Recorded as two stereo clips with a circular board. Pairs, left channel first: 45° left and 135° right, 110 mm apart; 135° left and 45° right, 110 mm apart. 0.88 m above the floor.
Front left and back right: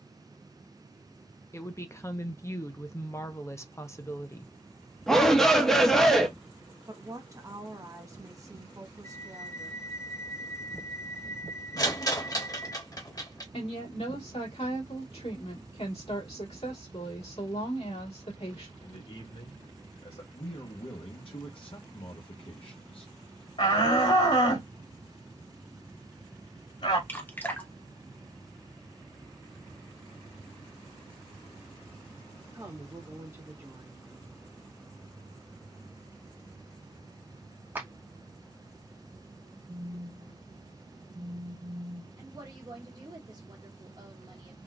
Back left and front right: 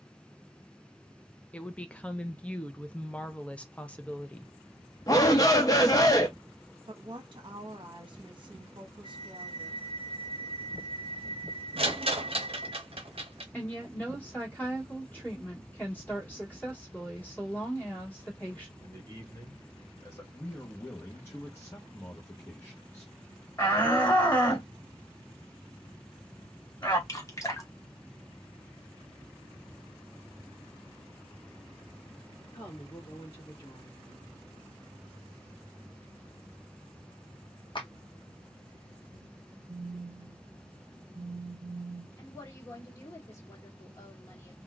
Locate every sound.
1.5 s a woman speaking: 70° left, 0.5 m
5.1 s a shout: 125° left, 0.9 m
6.9 s a woman speaking: 80° right, 1.0 m
9.0 s a flute: 100° left, 1.5 m
11.8 s a rattle: 10° right, 0.7 m
13.5 s a woman speaking: 60° left, 2 m
18.8 s a man speaking: 70° left, 1.9 m
20.3 s a man speaking: 70° left, 0.7 m
23.6 s a shout: 70° left, 2.5 m
27.1 s dripping: 105° left, 0.8 m
32.5 s a woman speaking: 160° left, 1.3 m
37.8 s a clap: 160° left, 0.9 m
39.7 s a phone buzzing: 95° right, 1.0 m
42.2 s a woman speaking: 175° right, 1.3 m